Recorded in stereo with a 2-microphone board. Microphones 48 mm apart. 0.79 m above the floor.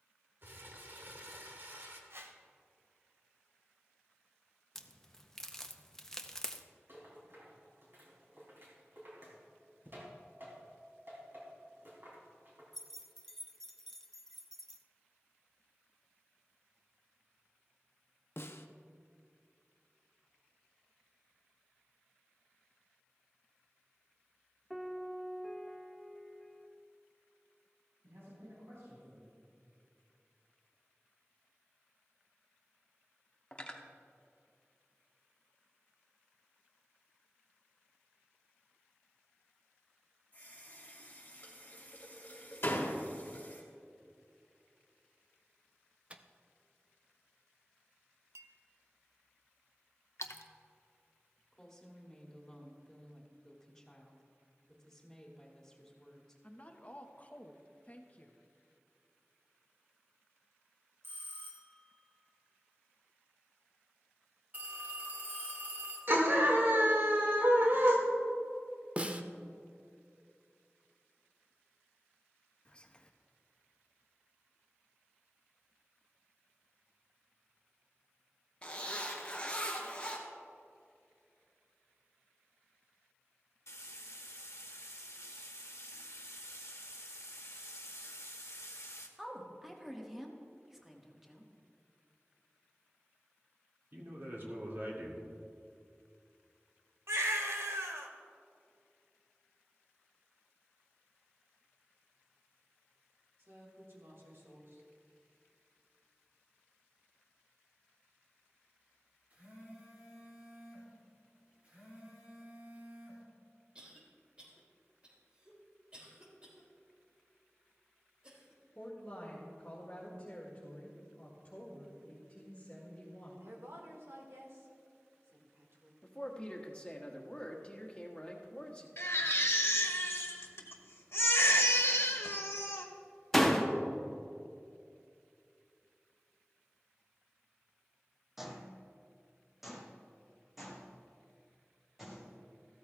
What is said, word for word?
Coulson remained alone, feeling like a guilty child, but dismayed by Hester's words. I'm not at all cold, thank you. I've heard of him, exclaimed Ojo. You know that as well as I do. Sir, Butsumasu sauce. Port Lyon, Colorado Territory, October eighteen seventy-one. Their honors, I guess, said Patchwork. Before Peter could say another word, Teeter came running towards him.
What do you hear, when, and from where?
0.4 s crumpling: 50° right (ahead or behind), 1.3 m
2.1 s a whoosh: 65° right (ahead or behind), 0.9 m
4.8 s a crack: 10° left (ahead or behind), 0.6 m
6.9 s a rattle: 50° right (ahead or behind), 3.5 m
12.7 s keys jangling: 5° left (ahead or behind), 0.6 m
18.4 s a snare drum: 60° left (ahead or behind), 0.6 m
24.7 s a piano: centre (ahead or behind), 0.7 m
28.0 s a man speaking: 80° right, 4.5 m
33.5 s cutlery clinking: 25° left (ahead or behind), 0.9 m
40.3 s a running tap: 40° left (ahead or behind), 2 m
42.6 s a door slam: 50° left (ahead or behind), 1.4 m
46.1 s a microwave: 25° right (ahead or behind), 0.6 m
48.4 s a clink: 70° right (ahead or behind), 0.6 m
50.2 s a splash: 75° left (ahead or behind), 0.7 m
51.5 s a woman speaking: 5° left (ahead or behind), 2 m
56.4 s a woman speaking: 30° left (ahead or behind), 0.8 m
61.0 s a bell: 65° right (ahead or behind), 2.5 m
64.5 s a phone ringing: 35° right (ahead or behind), 3 m
66.1 s a scream: 55° right (ahead or behind), 2.0 m
69.0 s a snare drum: 30° right (ahead or behind), 0.6 m
72.7 s whispering: 20° left (ahead or behind), 0.6 m
78.6 s a zipper: 25° left (ahead or behind), 1.9 m
83.7 s frying: 85° left, 1.1 m
89.2 s a woman speaking: 5° right (ahead or behind), 1.4 m
93.9 s a man speaking: 50° right (ahead or behind), 2 m
97.1 s a baby crying: 80° right, 1.1 m
103.4 s a woman speaking: 60° right (ahead or behind), 3.5 m
109.3 s a phone buzzing: 35° right (ahead or behind), 3.5 m
113.8 s a cough: 25° right (ahead or behind), 4 m
118.8 s a woman speaking: 35° left (ahead or behind), 2 m
123.4 s a woman speaking: 70° right (ahead or behind), 1.8 m
126.0 s a man speaking: 25° left (ahead or behind), 1.4 m
129.0 s a baby crying: 65° left (ahead or behind), 1.1 m
133.3 s a door slam: 5° left (ahead or behind), 0.8 m
138.4 s footsteps: 5° right (ahead or behind), 1.2 m; by 142.3 s centre (ahead or behind), 3 m